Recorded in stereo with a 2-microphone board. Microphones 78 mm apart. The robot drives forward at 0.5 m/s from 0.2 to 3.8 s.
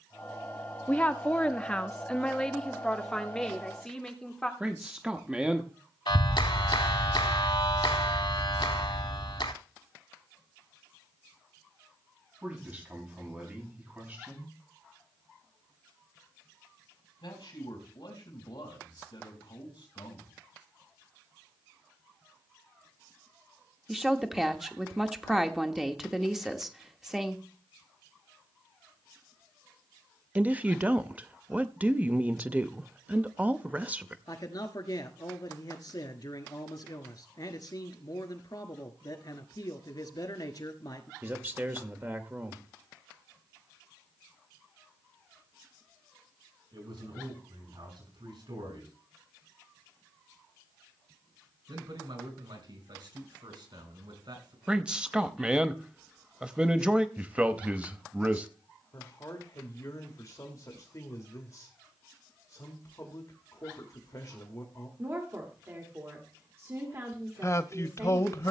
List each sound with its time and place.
0.9 s a woman speaking: 20° left (ahead or behind), 0.7 m; by 4.5 s 5° left (ahead or behind), 1.8 m
4.6 s a man speaking: 10° right (ahead or behind), 0.7 m
6.1 s a clap: 75° left (ahead or behind), 1.1 m
12.4 s a man speaking: 25° right (ahead or behind), 5 m
17.2 s a man speaking: 70° left (ahead or behind), 3.5 m
23.9 s a woman speaking: 5° right (ahead or behind), 1.0 m
30.4 s a woman speaking: 20° right (ahead or behind), 0.5 m
34.3 s a man speaking: 50° left (ahead or behind), 1.4 m
41.2 s a man speaking: 25° right (ahead or behind), 1.2 m
46.7 s a man speaking: 80° right, 9 m
51.7 s a man speaking: 80° right, 4 m
54.7 s a man speaking: 15° right (ahead or behind), 0.7 m
57.2 s a man speaking: 20° right (ahead or behind), 0.7 m
58.9 s a man speaking: 45° left (ahead or behind), 1.6 m
65.0 s a woman speaking: 35° right (ahead or behind), 2 m
67.4 s a man speaking: 35° left (ahead or behind), 0.5 m